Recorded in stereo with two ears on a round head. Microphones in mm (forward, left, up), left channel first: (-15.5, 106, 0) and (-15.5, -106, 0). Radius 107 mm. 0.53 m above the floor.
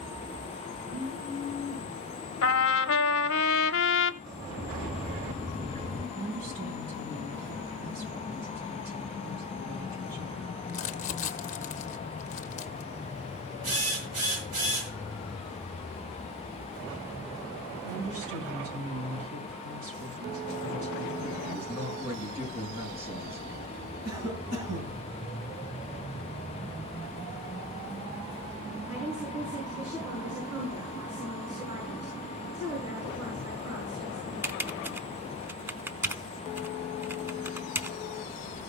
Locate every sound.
0.8 s a phone buzzing: 60° right (ahead or behind), 5 m
2.4 s a trumpet: 60° left (ahead or behind), 0.8 m
4.2 s a sliding door: 35° right (ahead or behind), 1.7 m
6.2 s a woman speaking: 65° right (ahead or behind), 3 m
10.7 s crumpling: 35° left (ahead or behind), 0.9 m
13.6 s a drill: 65° right (ahead or behind), 6.5 m
17.8 s a woman speaking: 75° right (ahead or behind), 4.5 m
21.4 s a man speaking: 75° right (ahead or behind), 8.5 m
24.1 s a cough: 85° right, 8 m
28.9 s a woman speaking: 80° right, 6.5 m
34.4 s typing on a keyboard: 10° right (ahead or behind), 0.6 m